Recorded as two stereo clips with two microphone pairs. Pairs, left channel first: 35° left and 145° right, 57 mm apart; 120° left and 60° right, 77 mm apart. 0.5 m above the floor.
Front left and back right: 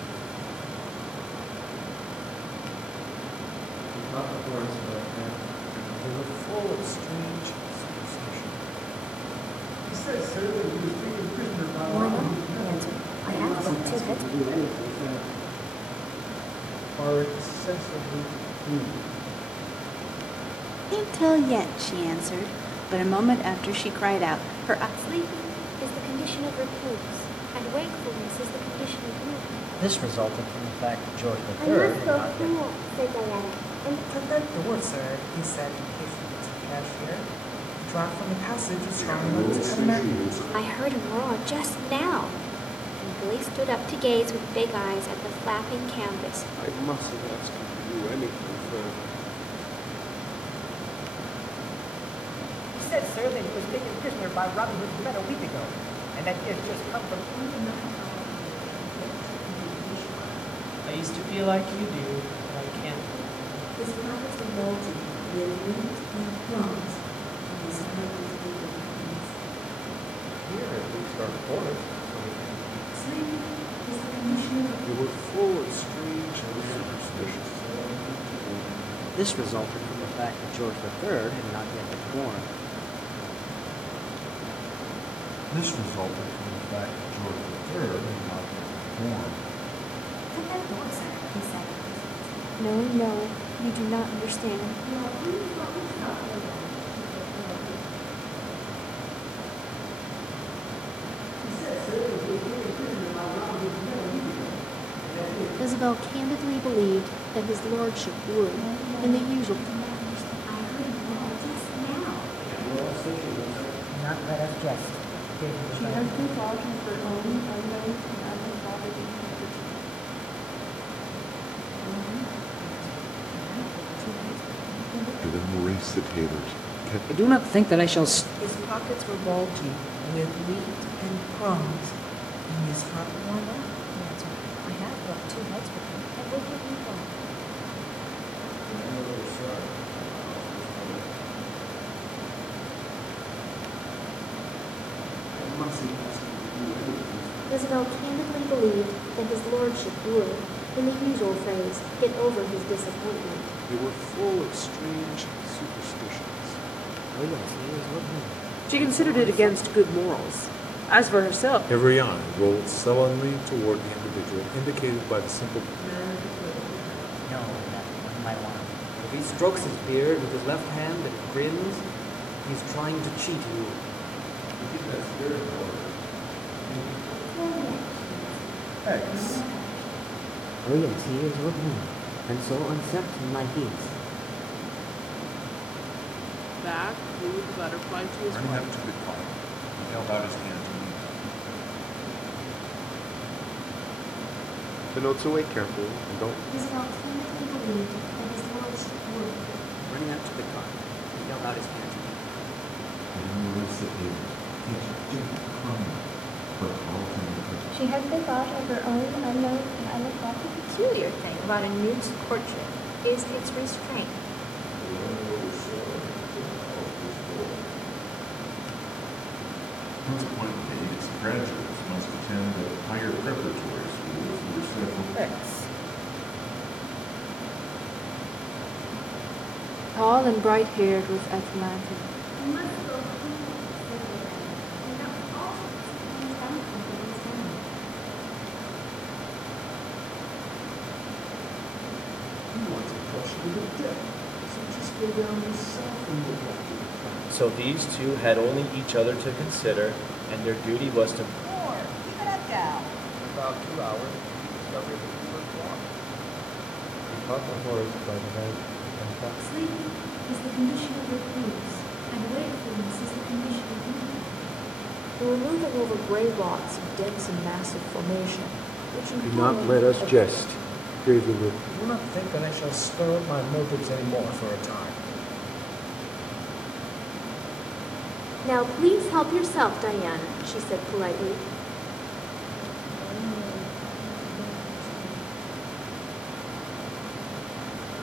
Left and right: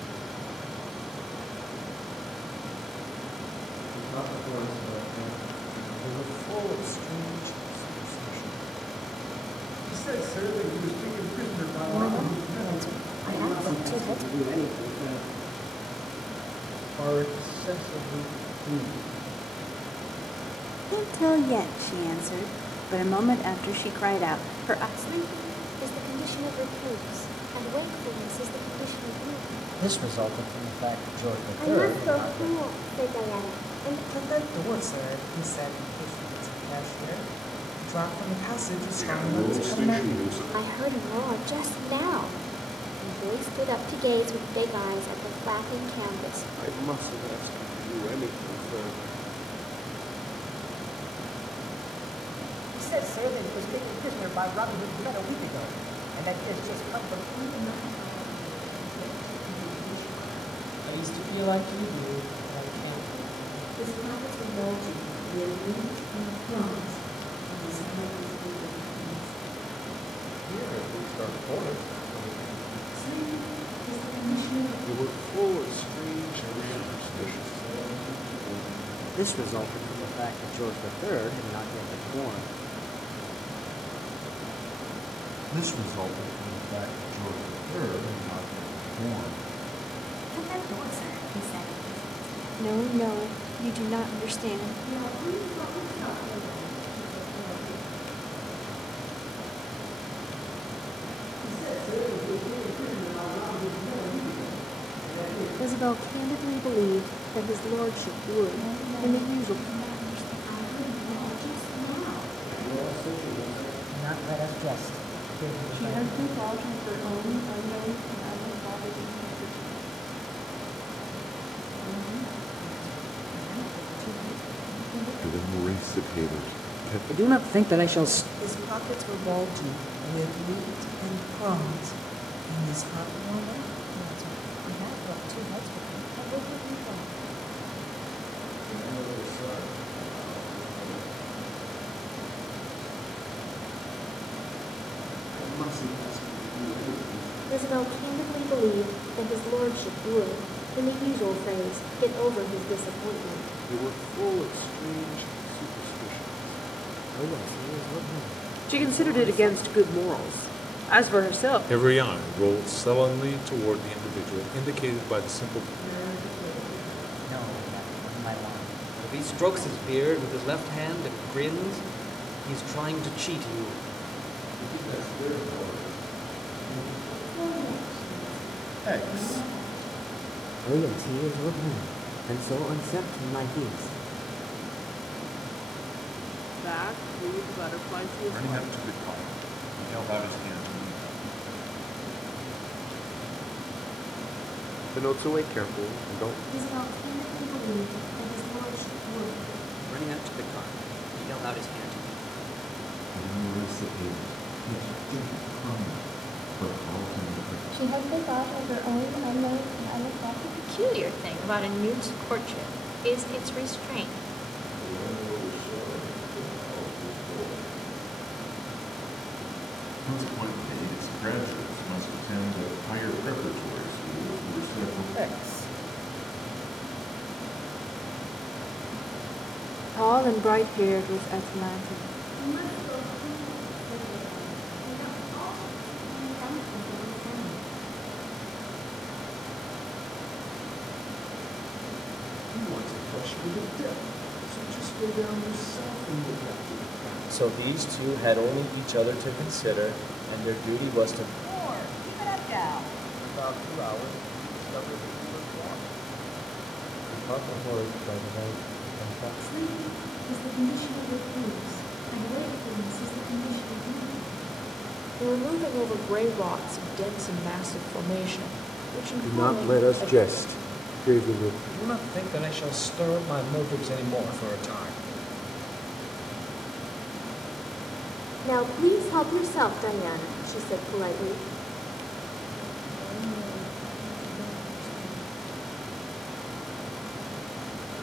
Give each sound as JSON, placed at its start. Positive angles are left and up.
{"t": 3.9, "sound": "a man speaking", "azimuth_deg": 125, "distance_m": 7.5}
{"t": 6.0, "sound": "a man speaking", "azimuth_deg": 70, "distance_m": 2.0}
{"t": 9.9, "sound": "a man speaking", "azimuth_deg": -155, "distance_m": 9.0}
{"t": 11.8, "sound": "a woman speaking", "azimuth_deg": -100, "distance_m": 1.6}
{"t": 13.2, "sound": "a man speaking", "azimuth_deg": -125, "distance_m": 7.0}
{"t": 17.0, "sound": "a man speaking", "azimuth_deg": 10, "distance_m": 1.8}
{"t": 20.9, "sound": "a woman speaking", "azimuth_deg": 115, "distance_m": 1.1}
{"t": 25.0, "sound": "a woman speaking", "azimuth_deg": -85, "distance_m": 1.7}
{"t": 29.8, "sound": "a man speaking", "azimuth_deg": -75, "distance_m": 1.8}
{"t": 31.6, "sound": "a woman speaking", "azimuth_deg": 180, "distance_m": 1.5}
{"t": 34.1, "sound": "a woman speaking", "azimuth_deg": 80, "distance_m": 2.5}
{"t": 39.0, "sound": "a man speaking", "azimuth_deg": 30, "distance_m": 7.5}
{"t": 40.5, "sound": "a woman speaking", "azimuth_deg": -50, "distance_m": 1.7}
{"t": 46.6, "sound": "a man speaking", "azimuth_deg": -10, "distance_m": 1.7}
{"t": 52.7, "sound": "a man speaking", "azimuth_deg": -25, "distance_m": 2.5}
{"t": 57.3, "sound": "a woman speaking", "azimuth_deg": 70, "distance_m": 6.5}
{"t": 60.9, "sound": "a woman speaking", "azimuth_deg": 140, "distance_m": 3.0}
{"t": 63.8, "sound": "a woman speaking", "azimuth_deg": 75, "distance_m": 8.0}
{"t": 70.5, "sound": "a man speaking", "azimuth_deg": 170, "distance_m": 2.0}
{"t": 72.9, "sound": "a woman speaking", "azimuth_deg": 75, "distance_m": 8.5}
{"t": 74.8, "sound": "a man speaking", "azimuth_deg": 60, "distance_m": 1.6}
{"t": 76.4, "sound": "a man speaking", "azimuth_deg": -150, "distance_m": 9.0}
{"t": 79.2, "sound": "a man speaking", "azimuth_deg": 105, "distance_m": 0.9}
{"t": 85.5, "sound": "a man speaking", "azimuth_deg": -10, "distance_m": 2.5}
{"t": 90.3, "sound": "a woman speaking", "azimuth_deg": 35, "distance_m": 4.5}
{"t": 92.6, "sound": "a woman speaking", "azimuth_deg": 30, "distance_m": 1.2}
{"t": 94.9, "sound": "a woman speaking", "azimuth_deg": -175, "distance_m": 6.5}
{"t": 101.4, "sound": "a man speaking", "azimuth_deg": 75, "distance_m": 7.0}
{"t": 105.6, "sound": "a woman speaking", "azimuth_deg": 130, "distance_m": 0.8}
{"t": 108.5, "sound": "a woman speaking", "azimuth_deg": -145, "distance_m": 4.0}
{"t": 110.5, "sound": "a woman speaking", "azimuth_deg": 85, "distance_m": 6.5}
{"t": 112.4, "sound": "a man speaking", "azimuth_deg": 100, "distance_m": 6.0}
{"t": 113.9, "sound": "a man speaking", "azimuth_deg": -15, "distance_m": 3.0}
{"t": 115.7, "sound": "a woman speaking", "azimuth_deg": 0, "distance_m": 3.0}
{"t": 121.7, "sound": "a woman speaking", "azimuth_deg": -115, "distance_m": 7.0}
{"t": 125.2, "sound": "a man speaking", "azimuth_deg": 105, "distance_m": 0.8}
{"t": 127.1, "sound": "a man speaking", "azimuth_deg": -55, "distance_m": 0.7}
{"t": 128.4, "sound": "a woman speaking", "azimuth_deg": -30, "distance_m": 2.5}
{"t": 133.2, "sound": "a woman speaking", "azimuth_deg": -65, "distance_m": 2.0}
{"t": 138.7, "sound": "a man speaking", "azimuth_deg": 75, "distance_m": 5.5}
{"t": 145.3, "sound": "a man speaking", "azimuth_deg": 75, "distance_m": 6.0}
{"t": 147.5, "sound": "a woman speaking", "azimuth_deg": 65, "distance_m": 1.6}
{"t": 153.7, "sound": "a man speaking", "azimuth_deg": 135, "distance_m": 1.4}
{"t": 157.1, "sound": "a man speaking", "azimuth_deg": 170, "distance_m": 1.0}
{"t": 158.7, "sound": "a woman speaking", "azimuth_deg": 65, "distance_m": 0.9}
{"t": 161.7, "sound": "a man speaking", "azimuth_deg": 30, "distance_m": 1.2}
{"t": 165.8, "sound": "a woman speaking", "azimuth_deg": 95, "distance_m": 5.5}
{"t": 167.3, "sound": "a man speaking", "azimuth_deg": -20, "distance_m": 3.5}
{"t": 169.0, "sound": "a man speaking", "azimuth_deg": 25, "distance_m": 2.0}
{"t": 174.6, "sound": "a man speaking", "azimuth_deg": 85, "distance_m": 9.5}
{"t": 177.1, "sound": "a woman speaking", "azimuth_deg": 95, "distance_m": 9.5}
{"t": 178.8, "sound": "a man speaking", "azimuth_deg": -155, "distance_m": 3.0}
{"t": 180.7, "sound": "a man speaking", "azimuth_deg": 85, "distance_m": 1.4}
{"t": 186.6, "sound": "a woman speaking", "azimuth_deg": 125, "distance_m": 0.8}
{"t": 188.3, "sound": "a man speaking", "azimuth_deg": 0, "distance_m": 3.0}
{"t": 194.9, "sound": "a man speaking", "azimuth_deg": 80, "distance_m": 1.0}
{"t": 196.5, "sound": "a woman speaking", "azimuth_deg": 60, "distance_m": 3.5}
{"t": 199.9, "sound": "a man speaking", "azimuth_deg": 25, "distance_m": 1.7}
{"t": 203.1, "sound": "a man speaking", "azimuth_deg": 170, "distance_m": 4.0}
{"t": 207.7, "sound": "a woman speaking", "azimuth_deg": -80, "distance_m": 2.5}
{"t": 210.4, "sound": "a woman speaking", "azimuth_deg": 20, "distance_m": 1.9}
{"t": 214.8, "sound": "a man speaking", "azimuth_deg": 50, "distance_m": 9.5}
{"t": 220.1, "sound": "a man speaking", "azimuth_deg": 70, "distance_m": 4.0}
{"t": 225.2, "sound": "a man speaking", "azimuth_deg": -105, "distance_m": 2.0}
{"t": 230.0, "sound": "a woman speaking", "azimuth_deg": 165, "distance_m": 0.9}
{"t": 232.3, "sound": "a woman speaking", "azimuth_deg": 85, "distance_m": 6.5}
{"t": 236.1, "sound": "a woman speaking", "azimuth_deg": 15, "distance_m": 4.0}
{"t": 242.5, "sound": "a man speaking", "azimuth_deg": -155, "distance_m": 7.0}
{"t": 247.3, "sound": "a man speaking", "azimuth_deg": -90, "distance_m": 1.5}
{"t": 251.4, "sound": "a woman speaking", "azimuth_deg": 180, "distance_m": 3.0}
{"t": 253.2, "sound": "a man speaking", "azimuth_deg": 155, "distance_m": 2.0}
{"t": 257.1, "sound": "a man speaking", "azimuth_deg": 105, "distance_m": 2.0}
{"t": 259.4, "sound": "a woman speaking", "azimuth_deg": 165, "distance_m": 7.0}
{"t": 265.2, "sound": "a woman speaking", "azimuth_deg": -150, "distance_m": 2.0}
{"t": 269.2, "sound": "a man speaking", "azimuth_deg": 85, "distance_m": 1.1}
{"t": 271.7, "sound": "a man speaking", "azimuth_deg": 35, "distance_m": 2.5}
{"t": 278.4, "sound": "a woman speaking", "azimuth_deg": 135, "distance_m": 1.9}
{"t": 282.9, "sound": "a woman speaking", "azimuth_deg": 30, "distance_m": 2.5}